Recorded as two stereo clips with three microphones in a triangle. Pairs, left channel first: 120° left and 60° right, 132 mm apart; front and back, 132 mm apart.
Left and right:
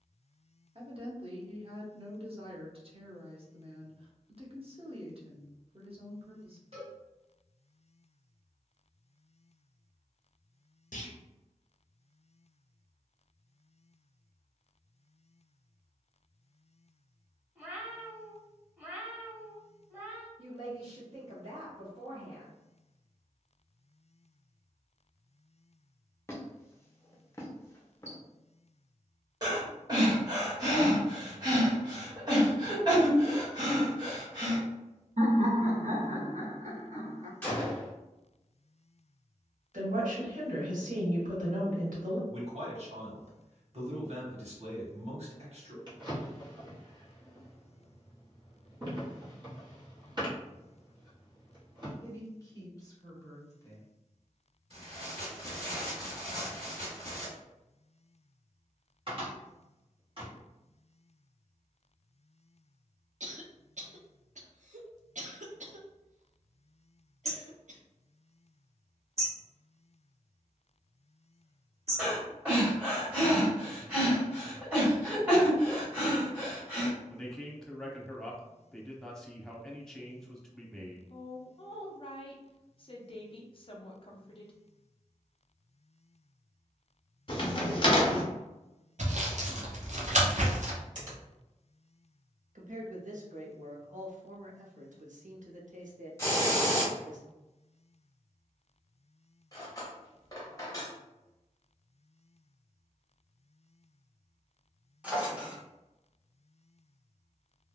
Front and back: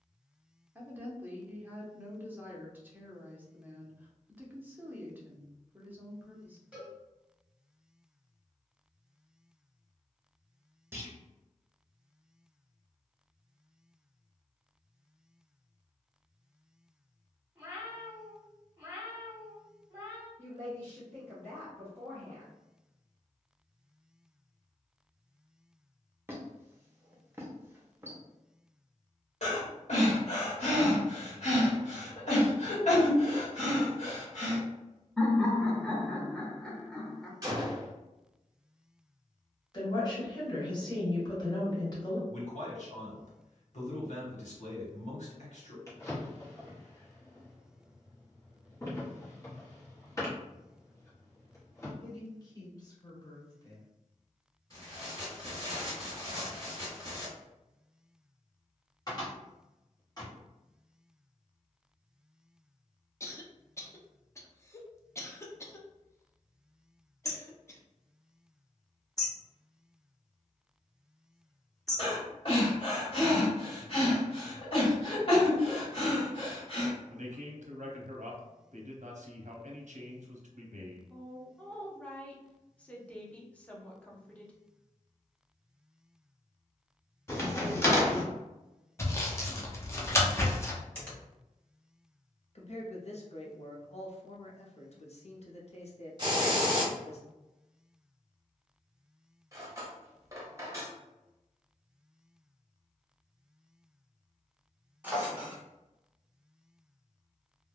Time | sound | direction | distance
0.8 | a woman speaking | 105° right | 0.7 m
6.7 | a cowbell | 100° right | 1.7 m
10.9 | a clunk | 110° left | 0.7 m
17.6 | a cat meowing | 120° right | 1.5 m
20.4 | a woman speaking | 75° right | 0.9 m
26.3 | a squeak | 140° left | 0.6 m
29.4 | breathing | 5° right | 1.2 m
35.2 | laughter | 85° right | 0.9 m
37.4 | a gunshot | 175° right | 1.3 m
39.7 | a woman speaking | 55° right | 1.4 m
42.3 | a man speaking | 25° right | 1.2 m
45.9 | a drawer | 45° right | 1.1 m
52.0 | a woman speaking | 55° left | 1.1 m
54.7 | tearing paper | 60° right | 1.9 m
59.1 | a cupboard door | 45° right | 1.2 m
63.2 | a cough | 70° right | 0.6 m
67.2 | hammering | 85° right | 0.7 m
72.0 | breathing | 10° left | 1.7 m
77.1 | a man speaking | 155° right | 0.7 m
81.1 | a woman speaking | 80° left | 0.6 m
87.3 | a crack | 70° left | 0.7 m
89.0 | sawing | 70° right | 0.6 m
91.0 | a finger snap | 70° right | 1.8 m
92.5 | a man speaking | 40° right | 0.7 m
96.2 | a hiss | 170° left | 0.8 m
99.5 | cutlery clinking | 145° left | 0.8 m
105.0 | a drawer | 125° right | 0.8 m